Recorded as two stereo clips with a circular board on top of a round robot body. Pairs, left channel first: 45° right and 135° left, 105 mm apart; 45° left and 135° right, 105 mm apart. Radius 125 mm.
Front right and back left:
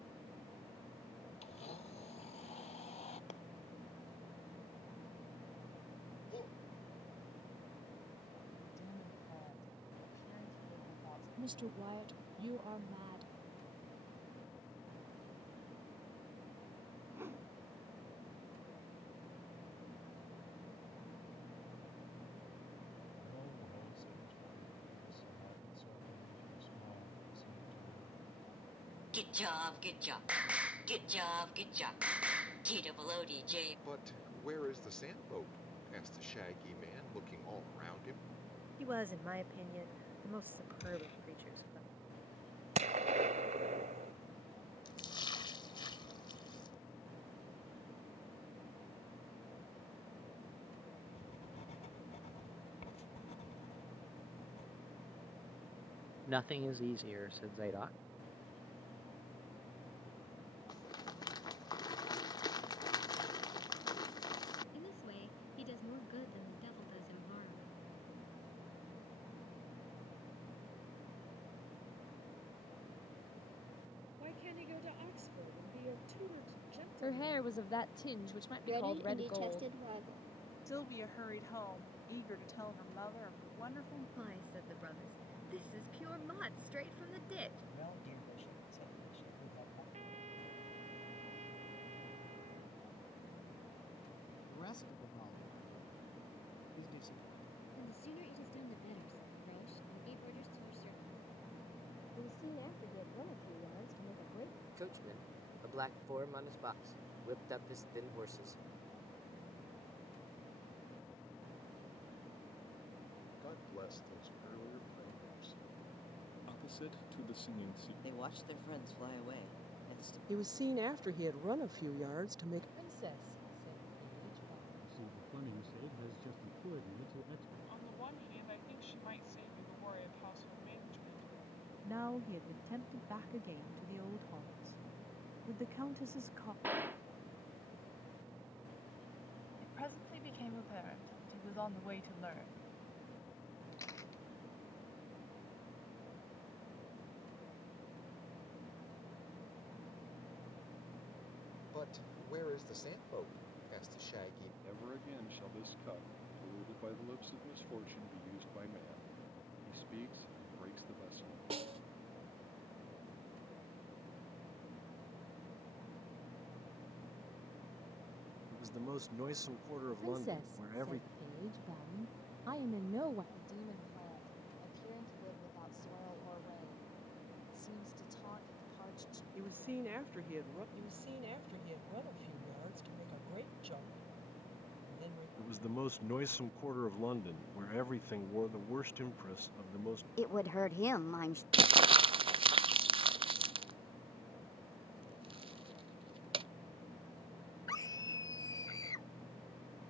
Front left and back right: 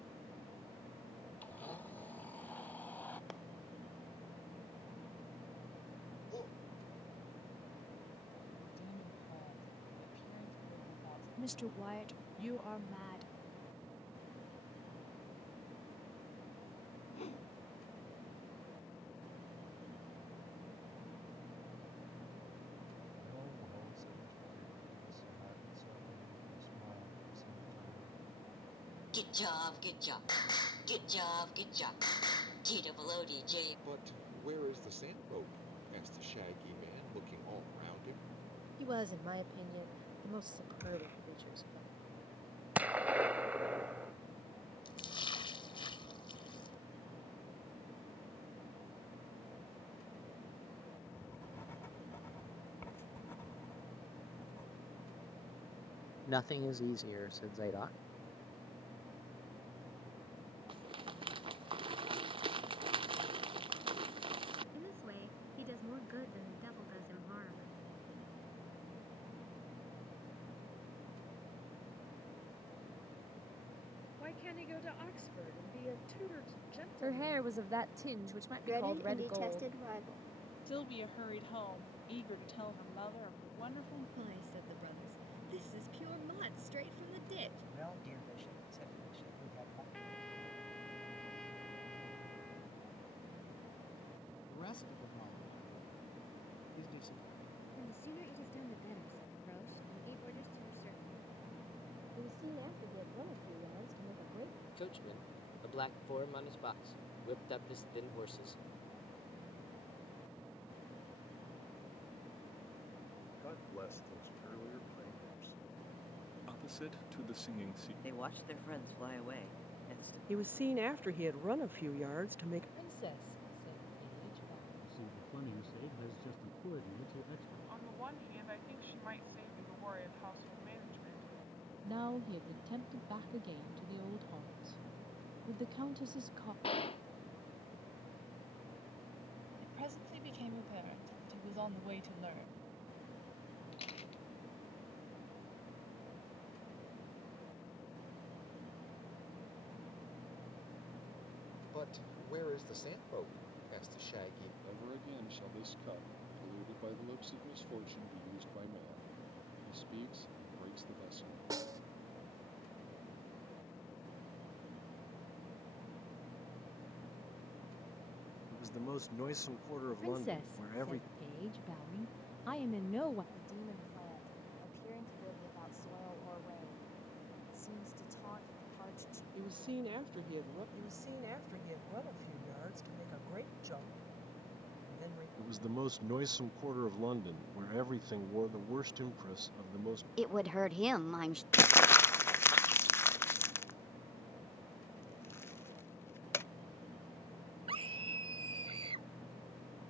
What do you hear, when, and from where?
1.4 s a blender: 30° right
3.3 s a clap: 45° right
6.3 s a shout: 5° right
8.6 s a woman speaking: 20° left
11.4 s a woman speaking: 130° left
17.1 s a whoosh: 65° left
23.2 s a man speaking: 80° right
29.1 s singing: 60° left
33.9 s a man speaking: 125° right
38.8 s a woman speaking: 160° right
40.8 s a gunshot: 65° right
42.8 s a gunshot: 150° left
44.9 s a splash: straight ahead
51.1 s writing: 25° right
56.3 s a man speaking: 70° left
60.7 s a rattle: 95° right
64.7 s a woman speaking: 65° right
74.2 s a woman speaking: 125° left
77.0 s a woman speaking: 85° right
78.7 s a woman speaking: 160° left
80.7 s a woman speaking: 15° left
84.2 s a woman speaking: 145° right
87.7 s a man speaking: 45° right
89.9 s a trumpet: 130° left
94.5 s a man speaking: 5° left
97.8 s a woman speaking: 25° right
102.2 s a woman speaking: 90° right
104.7 s a man speaking: 75° left
113.4 s a man speaking: 15° right
116.5 s a man speaking: 50° right
118.0 s a man speaking: 25° right
120.3 s a woman speaking: 160° left
122.8 s a woman speaking: 85° left
124.8 s a man speaking: 90° left
127.7 s a woman speaking: 60° right
131.8 s a woman speaking: 165° right
136.6 s a gunshot: 65° left
139.6 s a woman speaking: 120° right
143.7 s a camera shutter: 15° left
151.7 s a man speaking: straight ahead
154.6 s a man speaking: 155° right
161.5 s a snare drum: 165° left
168.5 s a man speaking: 95° left
170.0 s a woman speaking: 120° left
173.3 s a woman speaking: 10° right
179.3 s a woman speaking: 155° right
180.8 s a woman speaking: 165° left
185.4 s a man speaking: 105° right
190.2 s a woman speaking: 55° right
191.5 s crumpling: 110° left
197.7 s a scream: 100° right